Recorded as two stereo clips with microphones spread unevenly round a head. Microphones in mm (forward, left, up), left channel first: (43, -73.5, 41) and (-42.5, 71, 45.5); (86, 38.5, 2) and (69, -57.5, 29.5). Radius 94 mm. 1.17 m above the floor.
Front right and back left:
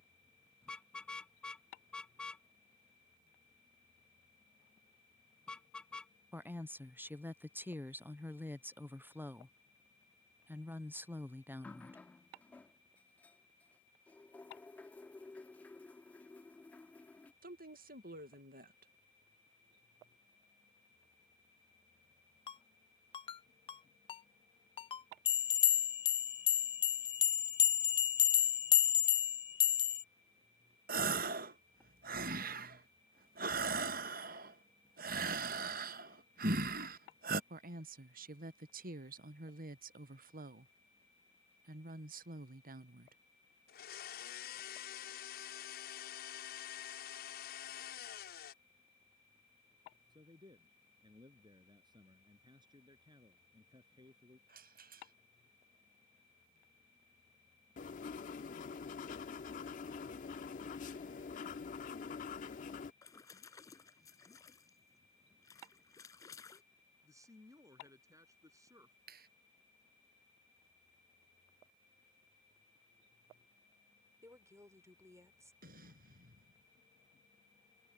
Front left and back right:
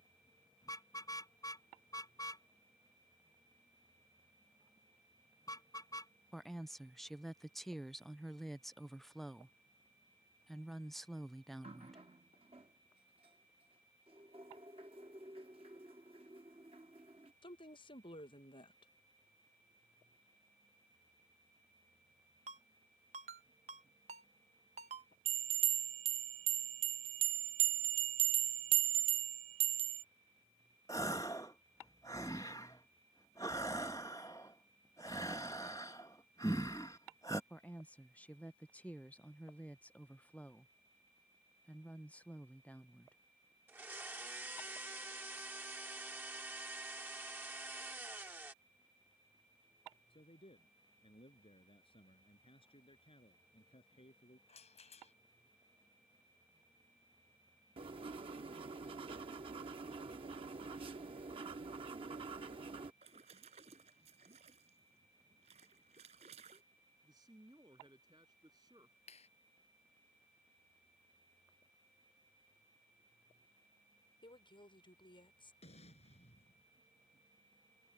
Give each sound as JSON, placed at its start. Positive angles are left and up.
{"t": 0.6, "sound": "a car horn", "azimuth_deg": 25}
{"t": 6.3, "sound": "a woman speaking", "azimuth_deg": 65}
{"t": 11.6, "sound": "a running tap", "azimuth_deg": -140}
{"t": 17.4, "sound": "a woman speaking", "azimuth_deg": 95}
{"t": 22.5, "sound": "a ringtone", "azimuth_deg": -120}
{"t": 25.2, "sound": "a bell", "azimuth_deg": -125}
{"t": 30.9, "sound": "a gasp", "azimuth_deg": 155}
{"t": 37.5, "sound": "a woman speaking", "azimuth_deg": 155}
{"t": 43.7, "sound": "a blender", "azimuth_deg": -30}
{"t": 50.1, "sound": "a man speaking", "azimuth_deg": 55}
{"t": 54.5, "sound": "a rattle", "azimuth_deg": 85}
{"t": 57.8, "sound": "writing", "azimuth_deg": -100}
{"t": 63.0, "sound": "a splash", "azimuth_deg": -130}
{"t": 67.0, "sound": "a man speaking", "azimuth_deg": -170}
{"t": 69.1, "sound": "a clap", "azimuth_deg": 90}
{"t": 74.2, "sound": "a woman speaking", "azimuth_deg": 50}
{"t": 75.6, "sound": "an explosion", "azimuth_deg": 85}